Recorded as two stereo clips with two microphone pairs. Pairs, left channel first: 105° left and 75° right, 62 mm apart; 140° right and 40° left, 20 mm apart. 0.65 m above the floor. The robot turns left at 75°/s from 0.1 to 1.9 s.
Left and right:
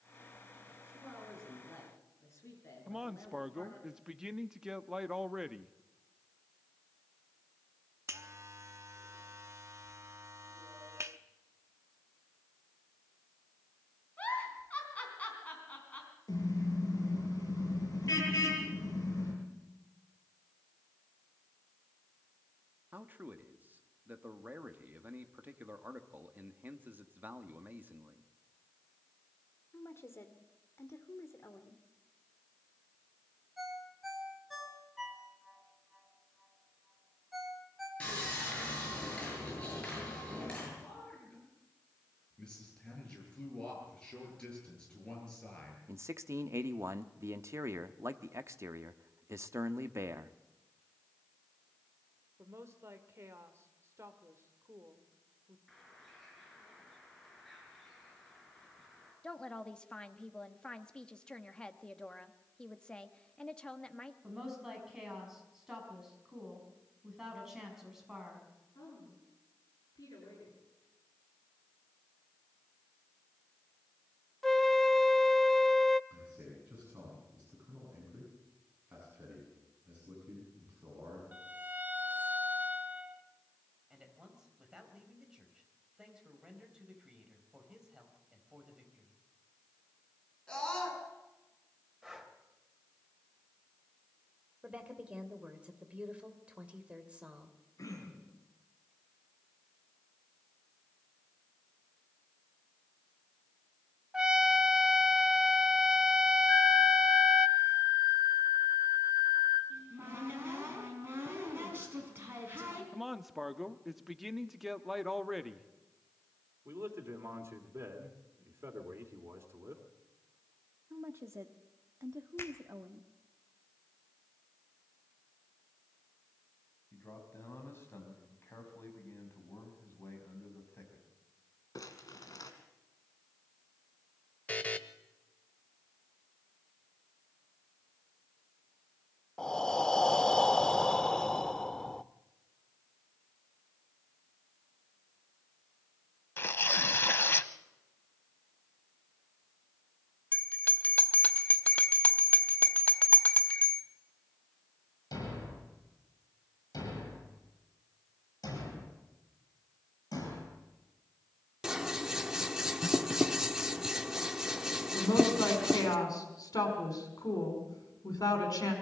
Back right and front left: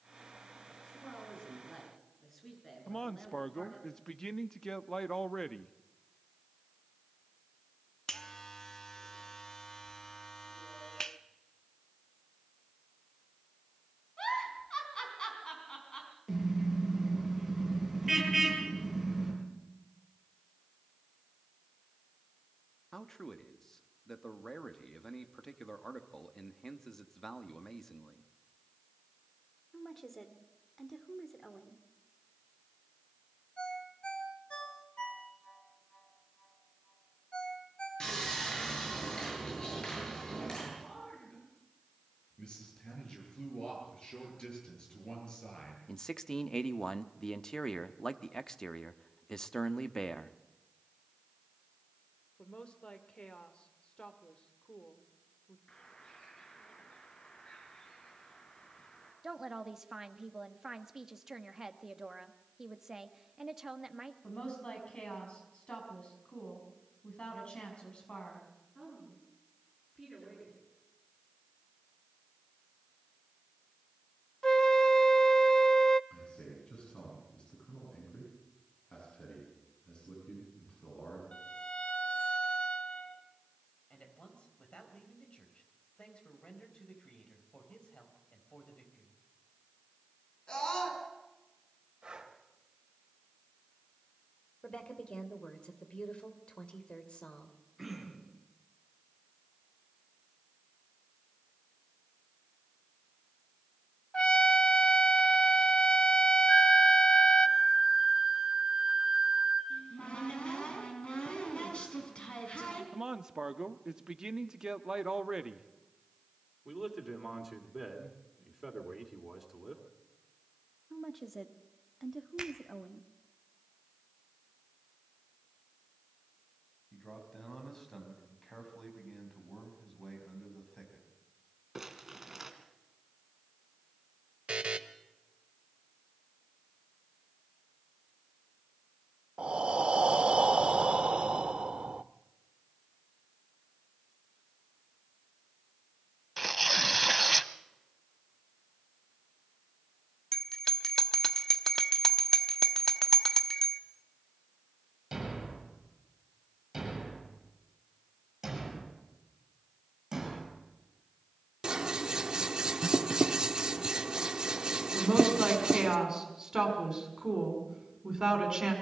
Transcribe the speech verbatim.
Come on, Spargo. It's beginning to get light already. How true it is that the rarity of any particular article enhances its value amazingly. How much is it, and to whom is it owing? Missus Tanager flew off a short distance to one side. In sixteen eighty-one, the interior, like the exterior, is sternly bare. For most like chaos, stopless, cool. Don't let all these fine people and fine speeches turn your head, Theodora, he would say, in a tone that might... For most like chaos, stopless, cool, without a chance or spar. Um, Peter waited. I say, just tell me, is the Colonel angry? Asked Teddy, as looking into the large... And at once, without leaving the church, thanks were rendered to the Creator for his help and for the victory. Rebecca began the words of the beautiful twenty-third Psalm. Come on, Spargo. It's beginning to get light already. We lifted him onto the bed. A featherweight he was to lift. How much is it, and to whom is it owing? He dropped down on his stomach and carefully began to worm his way under the thicket. Most like chaos, stopless, cool, without a chance.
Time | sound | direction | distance
0.7 | a man speaking | 115° right | 7.5 m
2.9 | a man speaking | 145° right | 0.6 m
8.1 | a buzzer | 90° right | 0.8 m
14.2 | a giggle | 170° left | 4 m
16.3 | a car horn | 125° left | 8.5 m
22.9 | a man speaking | 90° right | 1.2 m
29.7 | a woman speaking | 145° left | 2.0 m
33.6 | a ringtone | 160° right | 3.5 m
38.0 | sawing | 175° left | 8 m
40.8 | a man speaking | straight behind | 9 m
45.9 | a man speaking | 90° right | 0.9 m
52.4 | a woman speaking | 115° right | 1.9 m
55.7 | a bird | 170° right | 5.5 m
59.2 | a woman speaking | 55° left | 1.1 m
64.2 | a woman speaking | 155° right | 6 m
68.8 | a woman speaking | 120° left | 9.5 m
74.4 | a flute | 175° right | 0.6 m
76.1 | a man speaking | 140° right | 7 m
81.3 | a violin | 135° right | 1.5 m
83.9 | a man speaking | 155° right | 4 m
90.5 | a scream | straight behind | 6.5 m
92.0 | breathing | 10° left | 3 m
94.6 | a woman speaking | 145° right | 2.5 m
97.8 | throat clearing | 135° left | 6 m
104.1 | a trumpet | 150° right | 0.6 m
106.5 | a flute | 115° left | 5.5 m
109.7 | a cupboard door | 130° right | 4.5 m
112.9 | a man speaking | 10° left | 1.0 m
116.7 | a man speaking | 35° right | 2.5 m
120.9 | a woman speaking | 55° right | 1.1 m
122.4 | a finger snap | 70° left | 1.6 m
126.9 | a man speaking | 155° left | 4.5 m
131.8 | crumpling | 120° left | 2 m
134.5 | a buzzer | 40° left | 0.9 m
139.4 | breathing | 25° left | 0.6 m
146.4 | tearing paper | 145° left | 0.6 m
150.3 | a bell | 160° left | 1.0 m
155.1 | a thud | 105° left | 7 m
161.6 | scissors | 5° left | 1.2 m
164.9 | a woman speaking | 100° left | 5 m